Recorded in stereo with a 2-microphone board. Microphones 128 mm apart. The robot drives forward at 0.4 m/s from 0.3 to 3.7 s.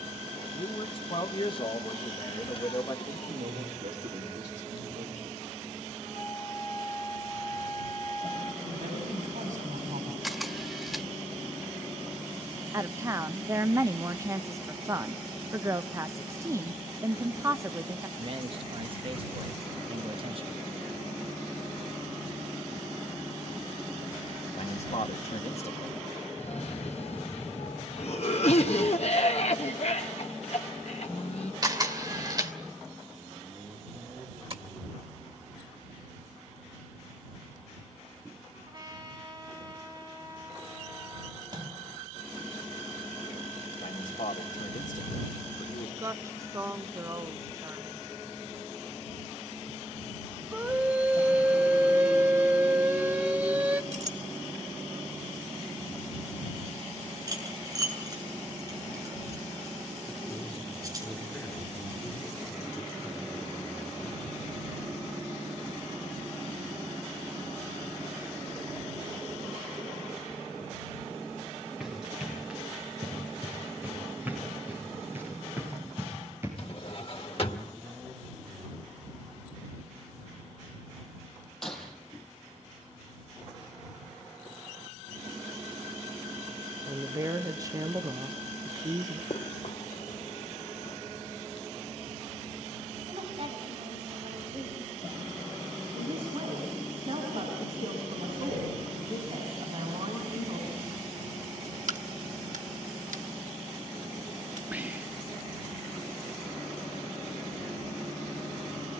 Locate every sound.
0.5 s a man speaking: 45° left (ahead or behind), 1.2 m; by 3.0 s 35° left (ahead or behind), 1.4 m
3.0 s a man speaking: 70° right (ahead or behind), 3 m
6.0 s a flute: 35° left (ahead or behind), 2.5 m
8.6 s a woman speaking: 90° right, 5.5 m
10.2 s a camera shutter: centre (ahead or behind), 1.3 m
12.7 s a woman speaking: 25° right (ahead or behind), 0.5 m
18.2 s a man speaking: 45° right (ahead or behind), 1.1 m
24.6 s a man speaking: 60° left (ahead or behind), 1.3 m
26.4 s a cough: 55° left (ahead or behind), 0.8 m
31.6 s a camera shutter: 30° right (ahead or behind), 3 m
34.5 s tapping: 50° right (ahead or behind), 1.3 m
38.5 s a trumpet: 35° right (ahead or behind), 3.5 m
41.4 s a splash: 35° right (ahead or behind), 0.9 m
43.8 s a man speaking: 80° left, 2 m
46.0 s a woman speaking: 25° right (ahead or behind), 0.6 m
50.5 s a scream: 10° right (ahead or behind), 1.4 m
53.9 s a clink: 60° right (ahead or behind), 1.9 m
57.3 s cutlery clinking: 30° right (ahead or behind), 7 m
60.1 s a man speaking: 10° left (ahead or behind), 10 m
71.8 s running footsteps: centre (ahead or behind), 7 m; by 76.5 s 20° right (ahead or behind), 11.5 m
76.6 s a drawer: 45° left (ahead or behind), 1.3 m
81.6 s breaking glass: 5° left (ahead or behind), 6.5 m
86.9 s a woman speaking: 25° right (ahead or behind), 0.8 m
89.3 s running footsteps: 60° left (ahead or behind), 2.5 m; by 91.0 s 70° left (ahead or behind), 2.5 m
93.1 s a woman speaking: 50° right (ahead or behind), 6 m
95.9 s a man speaking: 45° right (ahead or behind), 6.5 m
101.9 s a crack: 80° right, 1.3 m
104.7 s whispering: 10° right (ahead or behind), 0.6 m